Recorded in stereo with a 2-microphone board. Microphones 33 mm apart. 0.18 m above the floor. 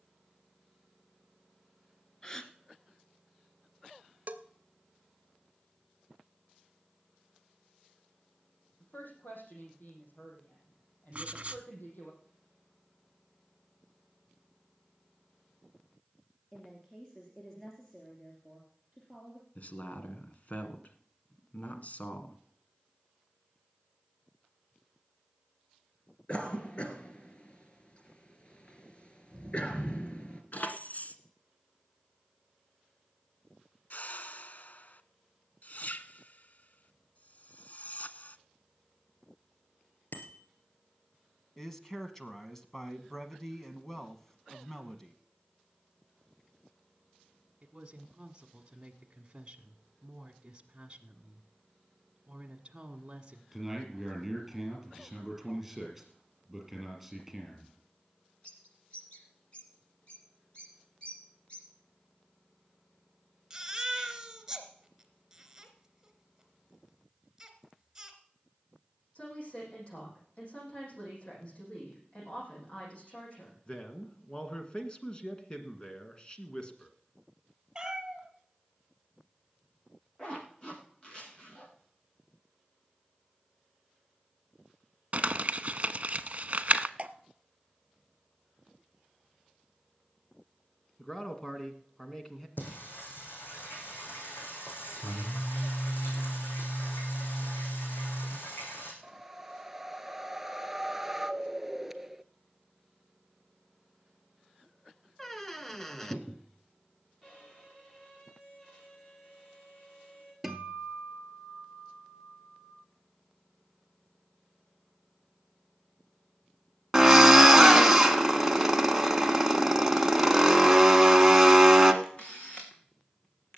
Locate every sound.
2.2 s a gasp: 20° left (ahead or behind), 1.1 m
4.3 s a bell: 55° right (ahead or behind), 0.7 m
8.8 s a woman speaking: 70° left (ahead or behind), 6 m
11.1 s writing: 40° right (ahead or behind), 0.9 m
16.5 s a woman speaking: 15° left (ahead or behind), 3 m
19.6 s a man speaking: 45° left (ahead or behind), 1.6 m
26.3 s a cough: 35° left (ahead or behind), 2.5 m
30.5 s keys jangling: 55° left (ahead or behind), 1.4 m
33.9 s a whoosh: 55° left (ahead or behind), 0.6 m
40.1 s a bicycle bell: 65° left (ahead or behind), 2.5 m
41.6 s a man speaking: 10° left (ahead or behind), 1.1 m
47.6 s a woman speaking: 25° right (ahead or behind), 1.4 m
53.5 s a man speaking: centre (ahead or behind), 4.5 m
58.4 s a bird: 30° left (ahead or behind), 6 m
63.5 s a baby crying: 10° right (ahead or behind), 2 m
69.2 s a woman speaking: 35° left (ahead or behind), 9.5 m
73.7 s a man speaking: 25° left (ahead or behind), 1.8 m
77.8 s a cat meowing: 15° right (ahead or behind), 2 m
80.2 s a zipper: 25° left (ahead or behind), 6.5 m
85.1 s crumpling: 45° right (ahead or behind), 0.6 m
87.0 s dripping: 40° right (ahead or behind), 0.8 m
91.0 s a man speaking: 15° left (ahead or behind), 1.8 m
92.6 s singing: 75° left (ahead or behind), 4 m
99.0 s a whoosh: 10° right (ahead or behind), 0.6 m
105.2 s a squeak: 10° left (ahead or behind), 0.7 m
107.2 s a violin: 25° left (ahead or behind), 9 m
110.4 s a guitar: 10° right (ahead or behind), 1.6 m
116.9 s a drill: 10° right (ahead or behind), 1.3 m
122.0 s a camera shutter: 30° left (ahead or behind), 3 m